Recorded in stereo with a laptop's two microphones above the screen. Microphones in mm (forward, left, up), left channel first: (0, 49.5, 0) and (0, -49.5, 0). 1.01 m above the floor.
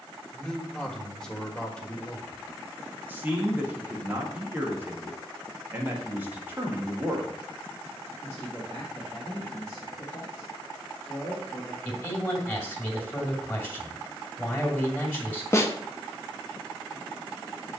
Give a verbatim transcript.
New continents are about to be opened. Seeing that he could not be irritated, and that he was determined to work. Must we go back to heaven and sacrifice for it? Or... If anyone asks me the further question, why are we naturalists?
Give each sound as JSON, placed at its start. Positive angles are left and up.
{"t": 0.3, "sound": "a man speaking", "side_deg": 5, "distance_m": 1.8}
{"t": 3.1, "sound": "a man speaking", "side_deg": -20, "distance_m": 1.4}
{"t": 8.2, "sound": "a man speaking", "side_deg": 30, "distance_m": 1.8}
{"t": 11.8, "sound": "a man speaking", "side_deg": 5, "distance_m": 2.0}
{"t": 15.5, "sound": "a snare drum", "side_deg": 25, "distance_m": 0.8}